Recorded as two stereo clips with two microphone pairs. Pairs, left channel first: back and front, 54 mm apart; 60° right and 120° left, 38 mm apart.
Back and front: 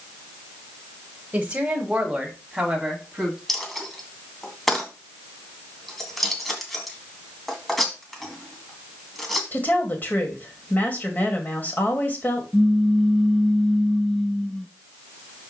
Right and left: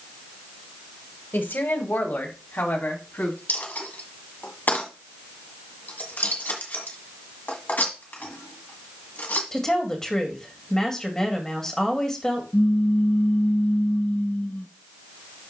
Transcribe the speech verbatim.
A Syrian warlord, however, proved To tell the truth, Master Meadow Mouse always felt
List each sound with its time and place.
1.3 s a woman speaking: 60° right, 1.9 m; by 3.4 s 90° right, 3 m
3.5 s a dropped coin: 95° right, 1.8 m
9.5 s a woman speaking: 135° right, 2 m
12.5 s a pop: 95° right, 1.0 m